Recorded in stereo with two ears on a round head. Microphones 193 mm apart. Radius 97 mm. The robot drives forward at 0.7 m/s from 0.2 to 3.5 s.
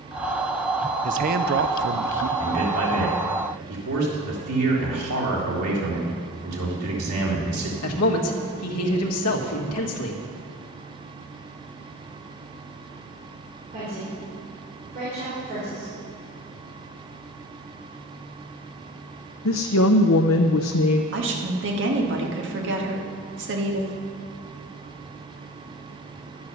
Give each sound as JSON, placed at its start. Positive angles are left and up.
{"t": 1.0, "sound": "a man speaking", "side_deg": -35, "distance_m": 0.8}
{"t": 2.4, "sound": "a man speaking", "side_deg": -65, "distance_m": 3.5}
{"t": 7.8, "sound": "a man speaking", "side_deg": 85, "distance_m": 1.5}
{"t": 13.7, "sound": "a woman speaking", "side_deg": -40, "distance_m": 4.0}
{"t": 19.4, "sound": "a woman speaking", "side_deg": 65, "distance_m": 0.6}
{"t": 21.1, "sound": "a woman speaking", "side_deg": -65, "distance_m": 1.9}